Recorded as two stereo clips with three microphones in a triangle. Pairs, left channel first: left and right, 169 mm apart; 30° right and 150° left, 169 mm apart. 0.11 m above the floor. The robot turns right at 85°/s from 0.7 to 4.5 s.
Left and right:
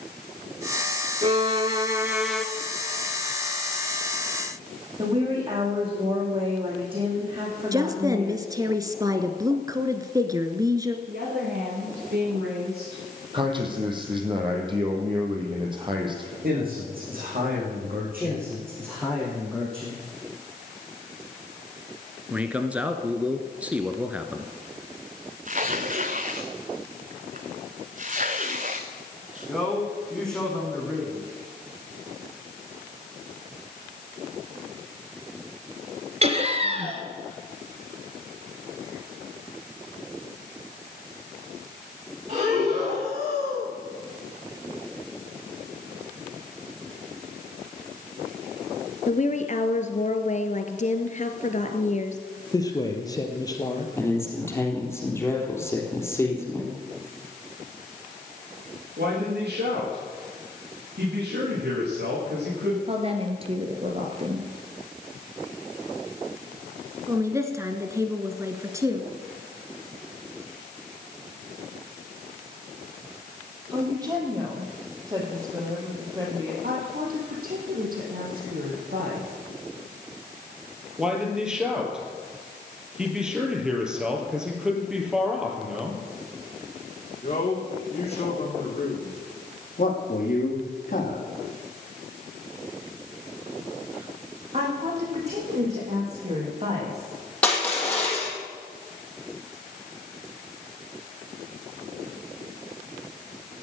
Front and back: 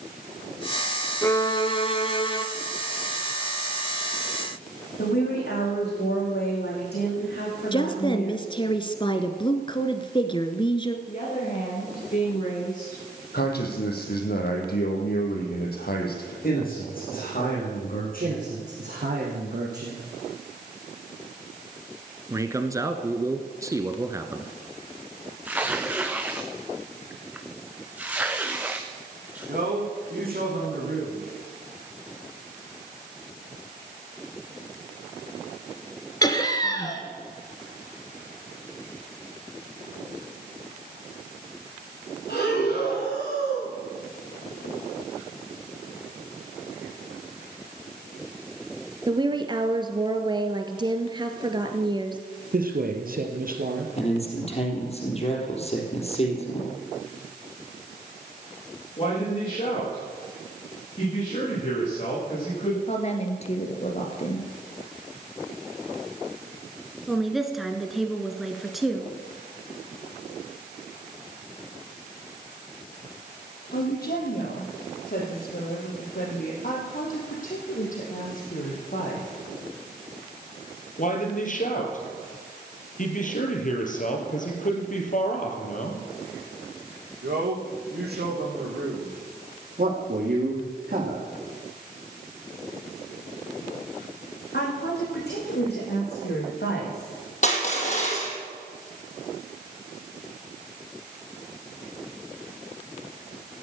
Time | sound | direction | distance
1.2 | a violin | 95° right | 1.0 m
5.0 | a woman speaking | 30° right | 6.5 m
7.7 | a woman speaking | 45° right | 1.2 m
11.1 | a woman speaking | 70° right | 9.5 m
13.3 | a man speaking | 30° right | 3.5 m
16.4 | a man speaking | 60° right | 8 m
18.2 | a man speaking | 175° left | 4 m
22.3 | a man speaking | 165° right | 1.2 m
25.4 | tearing paper | 130° right | 1.5 m
29.5 | a man speaking | 175° left | 6 m
36.2 | laughter | 80° right | 1.9 m
42.3 | breathing | 45° right | 9.5 m
49.1 | a woman speaking | 100° left | 1.5 m
52.5 | a man speaking | 155° left | 2 m
54.0 | a man speaking | 15° left | 3.5 m
59.0 | a man speaking | 80° right | 8.5 m
62.9 | a woman speaking | 55° right | 2 m
67.1 | a woman speaking | 125° right | 1.5 m
73.7 | a woman speaking | 25° right | 4 m
76.6 | a woman speaking | 65° right | 4.5 m
81.0 | a man speaking | 5° right | 3.5 m
87.2 | a man speaking | 140° left | 5 m
89.8 | a man speaking | 125° left | 5 m
94.5 | a woman speaking | 40° right | 8.5 m
97.4 | crushing | 10° left | 3.5 m